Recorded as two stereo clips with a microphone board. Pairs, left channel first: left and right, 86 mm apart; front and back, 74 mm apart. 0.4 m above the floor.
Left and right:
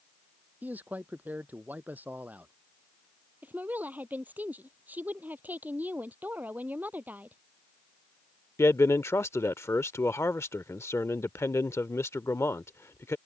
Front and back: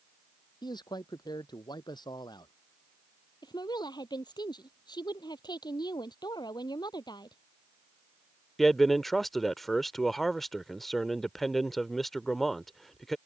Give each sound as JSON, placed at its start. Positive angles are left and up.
{"t": 0.6, "sound": "a man speaking", "azimuth_deg": -20}
{"t": 3.4, "sound": "a woman speaking", "azimuth_deg": -20}
{"t": 8.6, "sound": "a man speaking", "azimuth_deg": 85}